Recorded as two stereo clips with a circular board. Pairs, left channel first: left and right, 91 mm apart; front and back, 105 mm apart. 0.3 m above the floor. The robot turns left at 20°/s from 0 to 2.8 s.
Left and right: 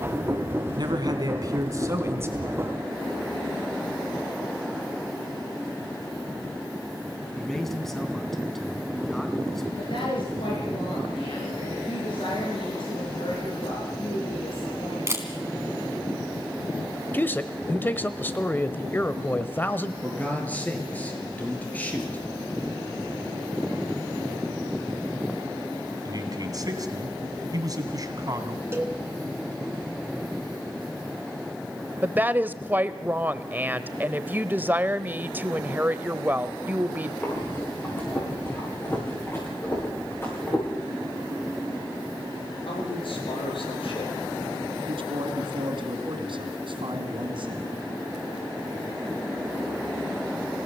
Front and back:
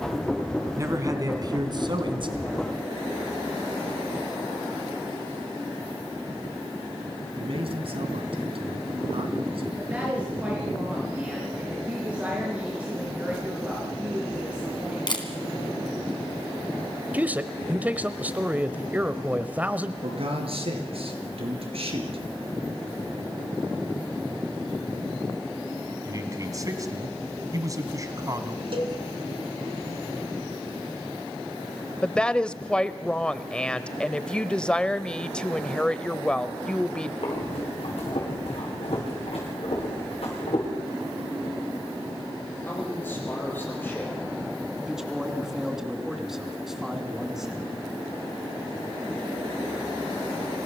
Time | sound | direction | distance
0.8 | a man speaking | 120° right | 2.5 m
7.4 | a man speaking | 175° left | 3 m
9.8 | a woman speaking | 105° left | 4.5 m
15.1 | a camera shutter | 35° right | 3 m
17.1 | a man speaking | 125° left | 1.0 m
20.0 | a man speaking | 160° left | 4.5 m
26.1 | a man speaking | 130° right | 2.5 m
28.7 | a cowbell | 150° right | 2.5 m
32.0 | a woman speaking | 65° right | 0.9 m
37.2 | breathing | 25° left | 8 m
42.6 | a man speaking | 70° left | 8 m
44.9 | a man speaking | 95° right | 3 m